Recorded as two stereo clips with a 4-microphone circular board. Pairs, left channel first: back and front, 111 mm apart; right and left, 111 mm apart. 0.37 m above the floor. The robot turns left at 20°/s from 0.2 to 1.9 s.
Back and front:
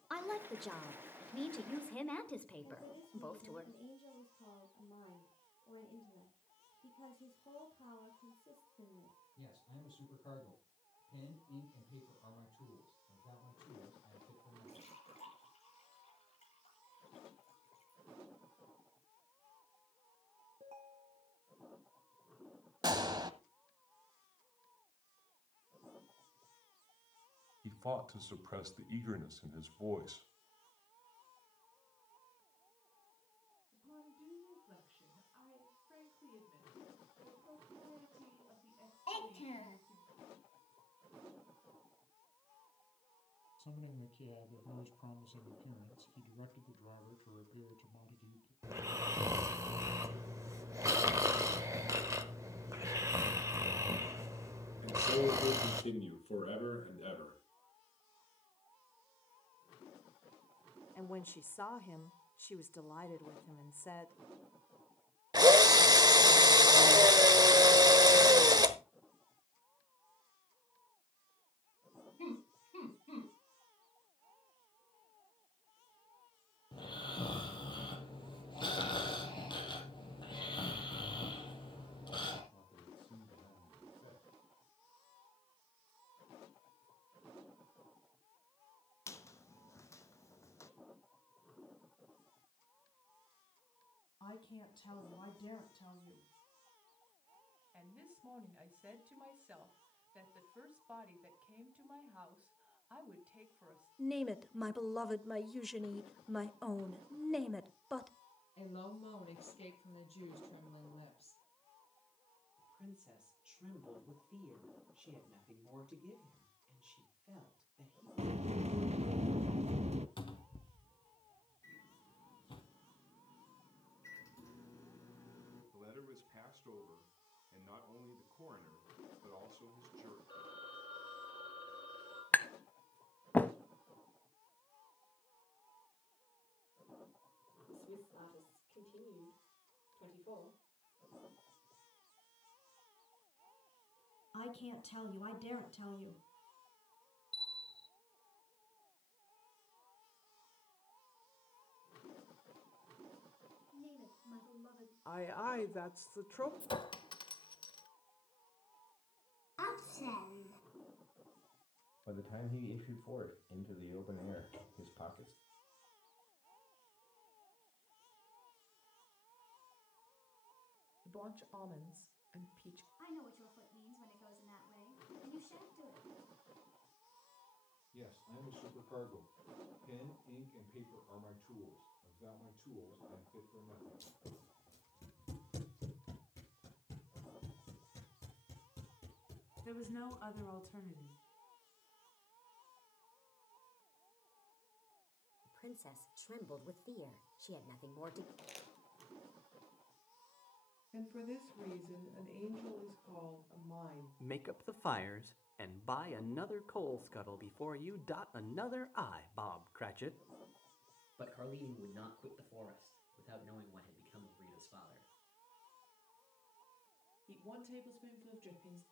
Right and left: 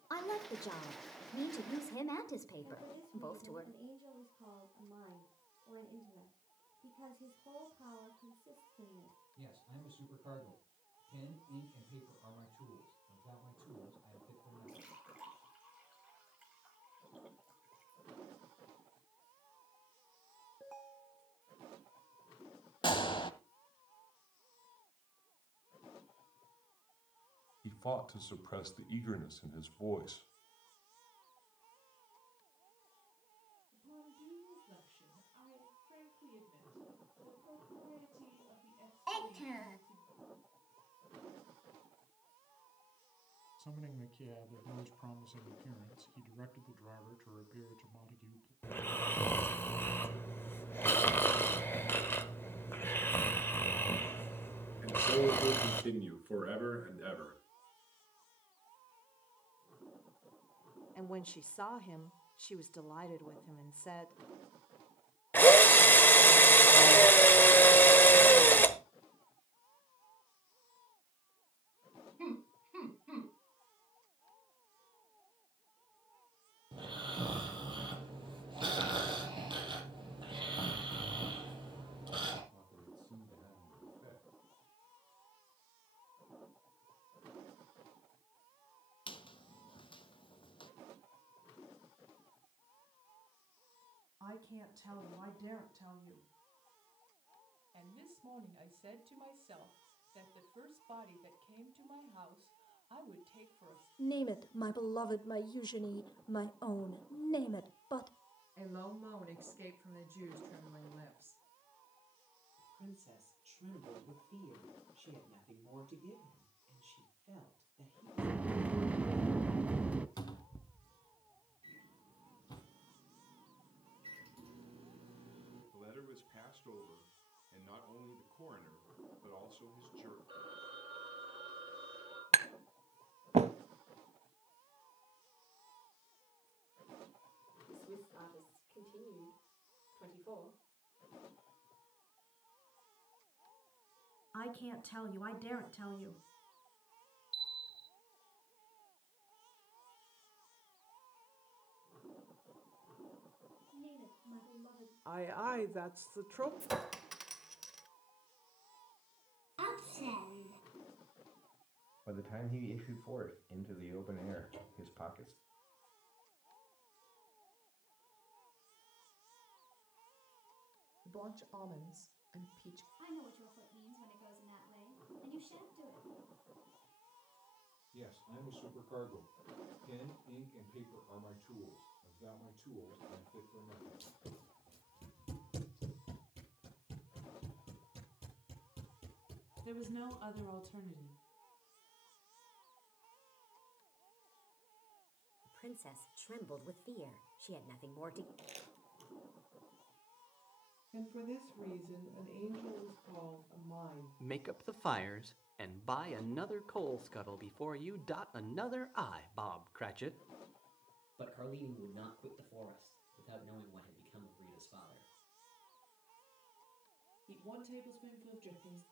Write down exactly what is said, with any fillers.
I like the job. It means to use him and his paper, both to work. An angel is called a mind, or an intellect, because his whole power consists in this. Yes, I am a supercargo. Pen, ink, and paper are my tools. Without my tools, I am fit for nothing. He fought to suppress the eagerness in his voice. Upon due reflection, I frankly admit the propriety of the explanation. Summoning the cab of most promising appearance, he directed the driver to repair to Montague. And so it will continue forever and ever. And when she saw him, she was delighted with him and said, I can't tell you, I daren't tell you. And this morning I said to myself that the first body that came to my house, I would take for a... Name it, my beloved, my Eugenie, my own, name it, but... A low moan escaped from the Jew's trembling lips. The princess trembled with fear. She had nothing more to give him, and she felt that he... was passed over, and not only the coroner, but also his jury. Swiss artists continue. twenty-four. I can't tell you, I daren't tell you. Aye, aye, that's the trope. Upsend. By the time he issued forth into the open air, his pockets. Blanche almonds and peach. I know what your foot means when it goes in that way, and you shan't do it. Yes, I am a supercargo. Pen, ink, and paper are my tools. Without my tools, I am fit for nothing. There was no other alternative. The princess trembled with fear. She had nothing more to... And for this reason, an angel is called a mind. Make up the fires and buy another coal scuttle before you dot another I, Bob Cratchit. But Carlene would not quit the forest without knowing what had become of Rita's father. Heat one tablespoonful of drippings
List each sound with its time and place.
0.1 s a woman speaking: 80° right, 1.4 m; by 3.6 s 115° right, 1.4 m
2.6 s a woman speaking: 135° left, 6 m
9.4 s a man speaking: 125° left, 9.5 m
14.7 s a splash: 170° left, 8 m
20.6 s a ringtone: straight ahead, 1.5 m
22.8 s a gunshot: 50° right, 0.9 m
27.6 s a man speaking: 50° right, 1.8 m
33.7 s a woman speaking: 80° left, 5 m
39.1 s a child speaking: straight behind, 2 m
43.6 s a man speaking: 175° left, 2.5 m
48.6 s snoring: 35° right, 1.1 m
54.8 s a man speaking: 165° left, 4.5 m
61.0 s a woman speaking: 150° right, 0.8 m
65.3 s a drill: 25° right, 1.0 m
72.2 s laughter: 165° left, 9 m
76.7 s snoring: 135° left, 4 m
82.5 s a man speaking: 140° left, 6 m
89.1 s a squeak: 120° right, 0.7 m
94.2 s a woman speaking: 145° left, 3 m
97.7 s a woman speaking: 75° left, 3 m
104.0 s a woman speaking: 90° right, 0.9 m
108.6 s a woman speaking: 160° left, 4.5 m
112.6 s a woman speaking: 80° left, 8 m
118.2 s a sliding door: 10° left, 0.6 m
120.2 s a cupboard door: 140° right, 1.4 m
121.6 s a microwave: 115° left, 3.5 m
125.7 s a man speaking: 55° left, 3 m
130.3 s a phone ringing: 135° left, 4 m
132.3 s tapping: 105° left, 0.5 m
137.7 s a woman speaking: 160° left, 9.5 m
144.3 s a woman speaking: 165° right, 3.5 m
147.3 s a bell: 95° right, 0.7 m
153.7 s a woman speaking: 75° left, 5 m
155.1 s a woman speaking: 135° left, 0.9 m
156.6 s a clink: 175° left, 0.5 m
159.6 s a child speaking: 120° left, 2 m
162.1 s a man speaking: 170° left, 1.8 m
164.3 s a cupboard door: 105° left, 8.5 m
171.1 s a woman speaking: 65° left, 1.7 m
173.0 s a woman speaking: 115° left, 3.5 m
177.9 s a man speaking: 100° left, 8 m
184.0 s tape being pulled: 120° left, 9 m
189.7 s a woman speaking: 110° left, 3.5 m
195.4 s a woman speaking: 150° right, 1.1 m
198.4 s crumpling: 90° left, 2.5 m
200.9 s a woman speaking: 90° left, 6 m
204.2 s a man speaking: 165° right, 0.8 m
211.2 s a man speaking: 70° left, 7 m
217.3 s a woman speaking: 70° left, 6 m